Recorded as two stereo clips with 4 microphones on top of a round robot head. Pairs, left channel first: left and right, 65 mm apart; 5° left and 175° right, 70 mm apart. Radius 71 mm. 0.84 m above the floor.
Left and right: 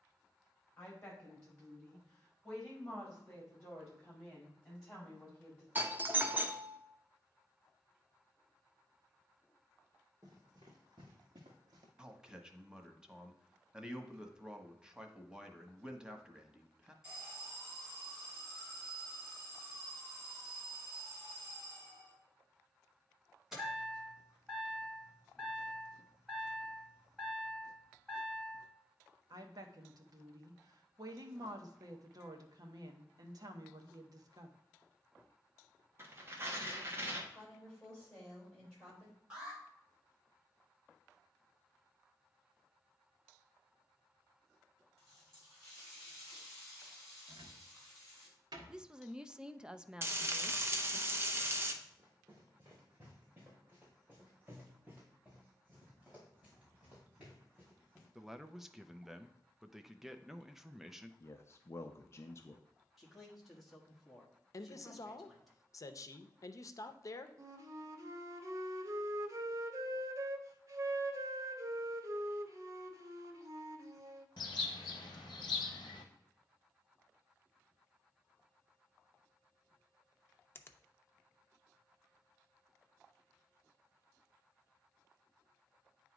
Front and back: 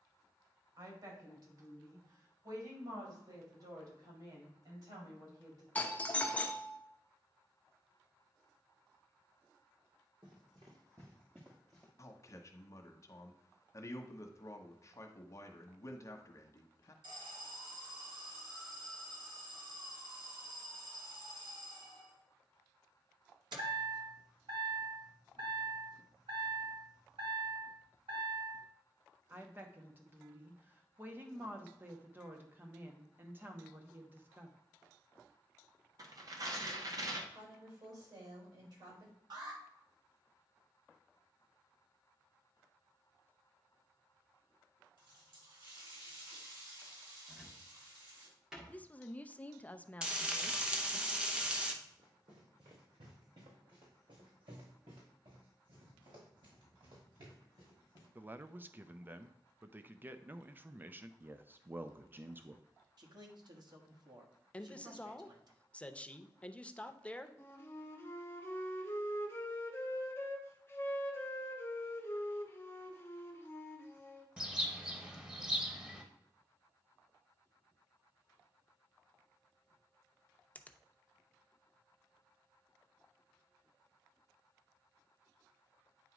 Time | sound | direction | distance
0.8 | a woman speaking | 165° left | 2.5 m
5.8 | a doorbell | 50° right | 1.0 m
10.2 | running footsteps | 140° right | 2 m
12.0 | a man speaking | 15° right | 1.2 m
17.0 | an alarm | 170° right | 4 m
23.5 | a chime | 175° right | 1.3 m
29.3 | a woman speaking | 110° right | 1.0 m
36.0 | tearing paper | 140° right | 1.2 m
37.3 | a woman speaking | 175° left | 4.5 m
39.3 | an alarm | 170° right | 2.5 m
45.0 | a running tap | 175° left | 4 m
47.3 | a cupboard door | 90° right | 1.3 m
48.7 | a woman speaking | 25° right | 0.5 m
50.0 | frying | 105° right | 1.1 m
51.8 | running footsteps | 150° right | 2.5 m
58.1 | a man speaking | 170° right | 0.5 m
61.2 | a man speaking | 130° left | 0.5 m
63.0 | a man speaking | straight behind | 1.6 m
64.5 | a man speaking | 75° left | 0.7 m
67.4 | a flute | 55° right | 1.0 m
74.4 | a bird | 110° left | 1.0 m
80.5 | a finger snap | 65° left | 0.7 m